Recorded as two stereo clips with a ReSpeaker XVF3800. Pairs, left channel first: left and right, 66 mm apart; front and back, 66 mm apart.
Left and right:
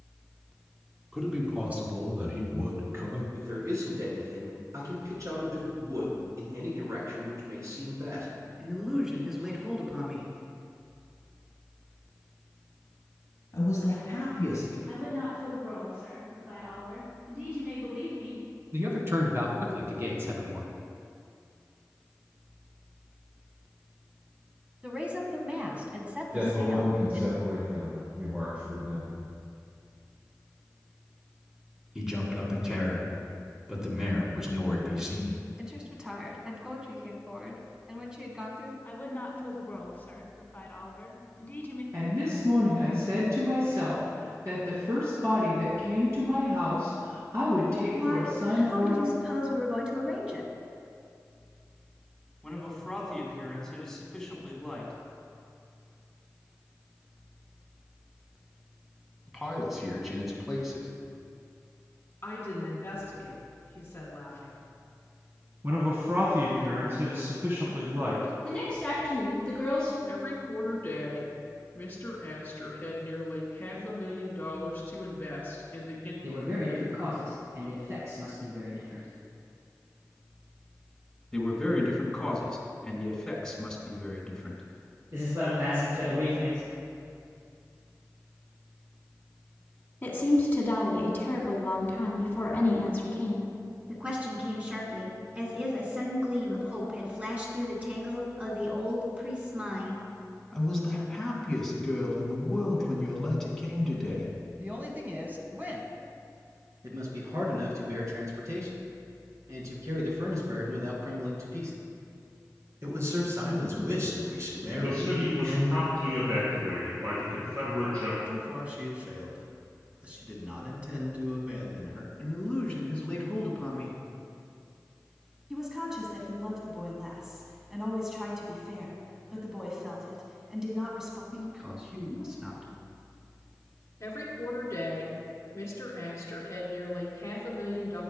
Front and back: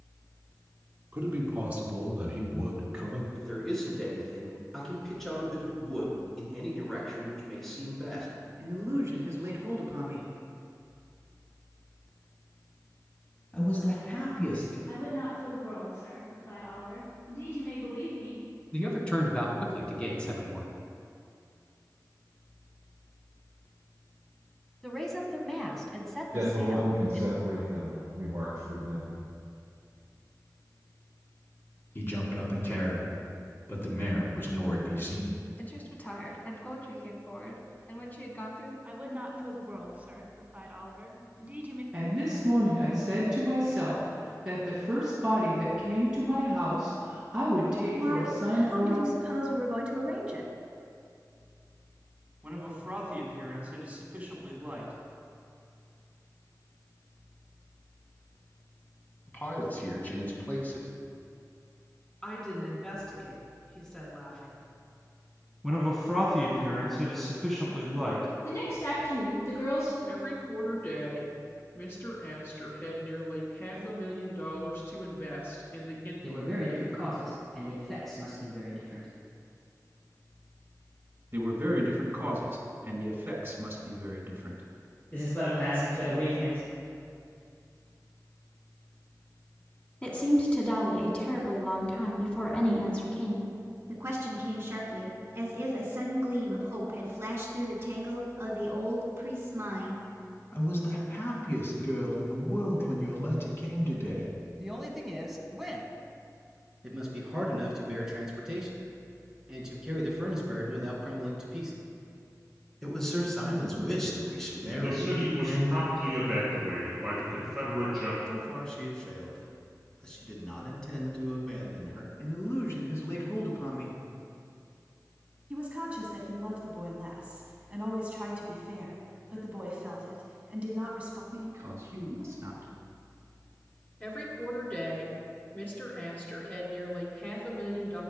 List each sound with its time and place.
1.1 s a man speaking: 160° right, 1.8 m; by 3.2 s 105° right, 2.5 m
3.3 s a man speaking: 85° right, 3 m
8.6 s a man speaking: 165° right, 2.5 m
13.5 s a man speaking: 65° left, 2.5 m
14.9 s a woman speaking: 25° right, 2.5 m
18.7 s a man speaking: 65° right, 1.5 m
24.8 s a woman speaking: 75° right, 1.1 m
26.3 s a man speaking: 145° right, 2.5 m
31.9 s a man speaking: 15° right, 2.0 m
35.6 s a woman speaking: 25° right, 1.3 m
38.9 s a woman speaking: 130° left, 1.2 m
41.9 s a woman speaking: 105° right, 2 m
48.0 s a woman speaking: 135° right, 1.5 m
52.4 s a man speaking: 165° left, 1.5 m
59.3 s a man speaking: 5° right, 1.5 m
62.2 s a woman speaking: 75° left, 1.7 m
65.6 s a man speaking: 85° right, 1.2 m
68.4 s a woman speaking: 20° left, 2.5 m
70.1 s a woman speaking: 35° left, 2 m
76.2 s a man speaking: 85° right, 1.7 m
81.3 s a man speaking: 165° left, 1.7 m
85.1 s a man speaking: 60° right, 3 m
90.0 s a woman speaking: 60° left, 1.8 m
93.9 s a woman speaking: 150° right, 1.9 m
100.5 s a man speaking: 5° left, 1.7 m
104.6 s a woman speaking: 95° right, 1.1 m
106.8 s a man speaking: 100° right, 2 m
112.8 s a man speaking: 80° right, 2.5 m
114.8 s a man speaking: 95° right, 2.5 m
118.3 s a man speaking: 60° right, 1.6 m
122.2 s a man speaking: 20° left, 1.8 m
125.5 s a woman speaking: 160° right, 1.3 m
131.3 s a man speaking: 165° right, 2 m
134.0 s a woman speaking: 60° left, 2.0 m